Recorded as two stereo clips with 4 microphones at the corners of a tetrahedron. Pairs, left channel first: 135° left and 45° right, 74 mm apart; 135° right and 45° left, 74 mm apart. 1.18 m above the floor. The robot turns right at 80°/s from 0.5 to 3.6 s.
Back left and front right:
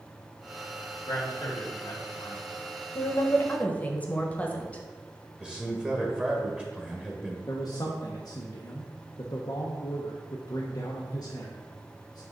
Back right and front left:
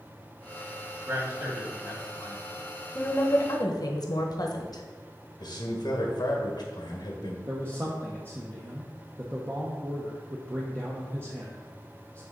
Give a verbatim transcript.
He remembered other things more pleasant. The synthetic fabrics plant had been... There was something, it seemed to him, that the wrong order would bring down on his head.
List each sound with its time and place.
1.1 s a man speaking: 90° left, 3 m; by 2.6 s 145° right, 3 m
3.0 s a woman speaking: 155° left, 1.1 m; by 4.8 s 155° right, 1.1 m
5.4 s a man speaking: 120° right, 1.6 m
7.5 s a man speaking: 100° left, 0.9 m